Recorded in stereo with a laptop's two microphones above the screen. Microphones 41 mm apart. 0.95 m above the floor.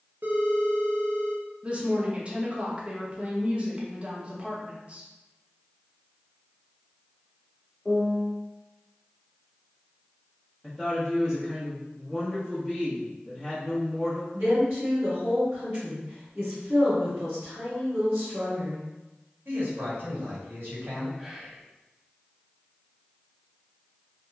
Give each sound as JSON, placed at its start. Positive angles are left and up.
{"t": 0.2, "sound": "a phone ringing", "side_deg": -60, "distance_m": 0.7}
{"t": 1.6, "sound": "a woman speaking", "side_deg": -30, "distance_m": 0.8}
{"t": 7.8, "sound": "a piano", "side_deg": -5, "distance_m": 0.5}
{"t": 10.6, "sound": "a woman speaking", "side_deg": -5, "distance_m": 0.8}
{"t": 14.3, "sound": "a woman speaking", "side_deg": -40, "distance_m": 1.3}
{"t": 19.4, "sound": "a man speaking", "side_deg": -65, "distance_m": 1.5}
{"t": 21.2, "sound": "whispering", "side_deg": -5, "distance_m": 0.6}